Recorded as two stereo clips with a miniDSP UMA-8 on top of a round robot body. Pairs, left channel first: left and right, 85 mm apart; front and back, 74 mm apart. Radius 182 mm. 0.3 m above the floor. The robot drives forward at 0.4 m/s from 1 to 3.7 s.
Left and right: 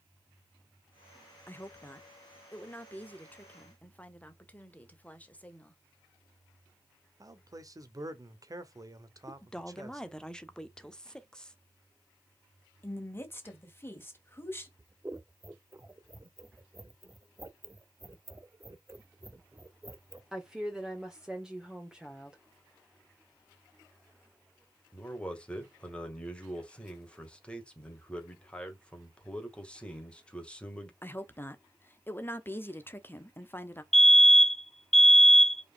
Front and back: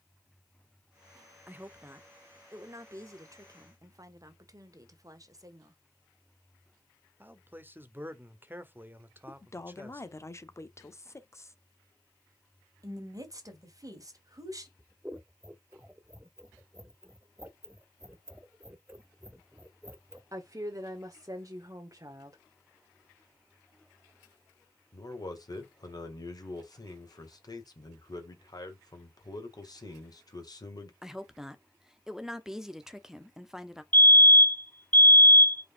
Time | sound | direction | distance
1.5 | a woman speaking | 135° left | 1.3 m
7.2 | a man speaking | 125° right | 1.4 m
9.3 | a woman speaking | 15° left | 1.3 m
12.8 | a woman speaking | 150° left | 2.5 m
14.8 | scissors | 130° right | 1.0 m
20.3 | a woman speaking | 170° right | 1.7 m
24.9 | a man speaking | 15° left | 2 m
31.0 | a woman speaking | 105° left | 1.4 m
33.9 | a fire alarm | 10° left | 1.8 m